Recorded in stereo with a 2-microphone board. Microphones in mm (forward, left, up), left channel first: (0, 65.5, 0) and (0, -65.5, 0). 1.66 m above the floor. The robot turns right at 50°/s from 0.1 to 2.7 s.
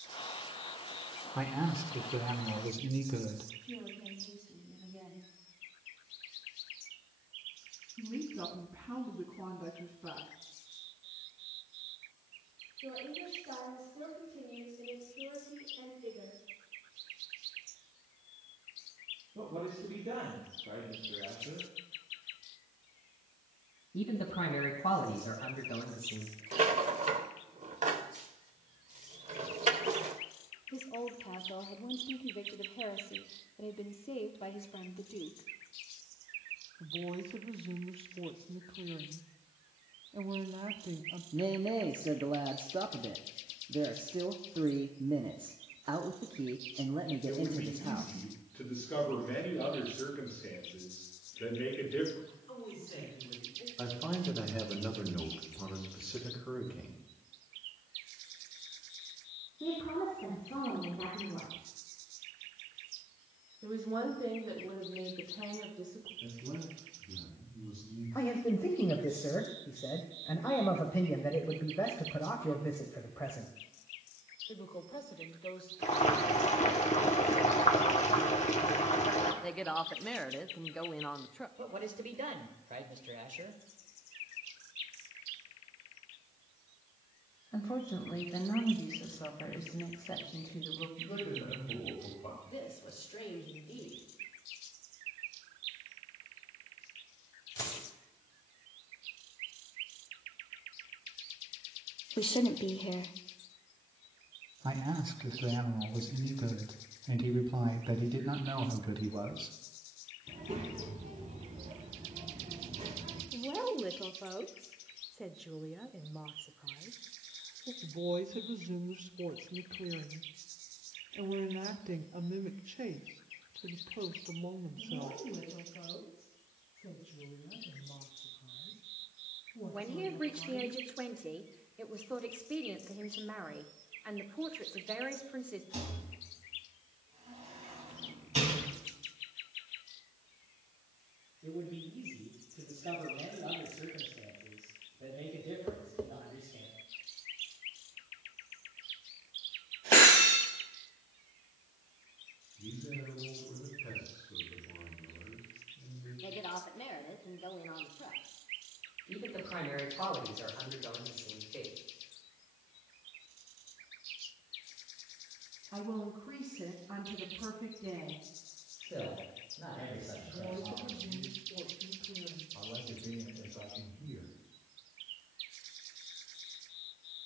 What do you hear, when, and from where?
1.4 s a man speaking: 175° right, 1.2 m; by 3.5 s 105° right, 1.2 m
3.6 s a woman speaking: 10° right (ahead or behind), 3 m
8.0 s a woman speaking: 15° right (ahead or behind), 2.5 m
12.8 s a woman speaking: 55° right (ahead or behind), 6 m
19.4 s a man speaking: 60° right (ahead or behind), 4 m
23.9 s a man speaking: 75° left (ahead or behind), 1.6 m
26.5 s a rattle: 65° right (ahead or behind), 0.7 m
30.7 s a woman speaking: 50° left (ahead or behind), 0.8 m
36.8 s a woman speaking: 45° right (ahead or behind), 0.8 m
41.3 s a man speaking: 40° right (ahead or behind), 0.7 m
47.3 s a man speaking: 15° left (ahead or behind), 5 m
52.3 s a man speaking: 50° left (ahead or behind), 6 m
53.8 s a man speaking: 5° right (ahead or behind), 2.5 m
59.6 s a woman speaking: 25° left (ahead or behind), 4.5 m
63.6 s a woman speaking: 35° right (ahead or behind), 3.5 m
66.2 s a man speaking: 35° right (ahead or behind), 4 m
68.2 s a man speaking: 25° left (ahead or behind), 1.1 m
74.5 s a woman speaking: 45° left (ahead or behind), 1.4 m
75.8 s boiling: 60° left (ahead or behind), 1.0 m
79.4 s a woman speaking: 5° left (ahead or behind), 0.5 m
81.6 s a man speaking: 75° right (ahead or behind), 1.3 m
87.5 s a woman speaking: 30° left (ahead or behind), 1.7 m
91.0 s a man speaking: 50° left (ahead or behind), 6.5 m
92.5 s a woman speaking: 50° left (ahead or behind), 2.5 m
97.6 s a dropped coin: 30° left (ahead or behind), 2.5 m
102.2 s a woman speaking: 40° left (ahead or behind), 0.6 m
104.6 s a man speaking: 35° right (ahead or behind), 1.4 m
110.3 s a child speaking: 75° right (ahead or behind), 3 m
113.3 s a woman speaking: centre (ahead or behind), 0.7 m
117.8 s a woman speaking: 75° right (ahead or behind), 0.7 m
124.8 s a woman speaking: 55° left (ahead or behind), 2.5 m
129.7 s a man speaking: 10° right (ahead or behind), 0.9 m
135.7 s a rattle: 60° right (ahead or behind), 2.5 m
141.4 s a man speaking: 70° right (ahead or behind), 3.5 m
145.7 s tapping: 15° right (ahead or behind), 1.5 m
149.9 s breaking glass: 20° left (ahead or behind), 5 m
152.6 s a man speaking: 30° left (ahead or behind), 6 m
156.2 s a woman speaking: 50° left (ahead or behind), 1.0 m
159.1 s a man speaking: centre (ahead or behind), 6.5 m
165.7 s a woman speaking: 30° right (ahead or behind), 4 m
168.8 s a man speaking: 15° left (ahead or behind), 6 m
170.2 s a woman speaking: 90° right, 6 m
172.5 s a man speaking: 25° right (ahead or behind), 6 m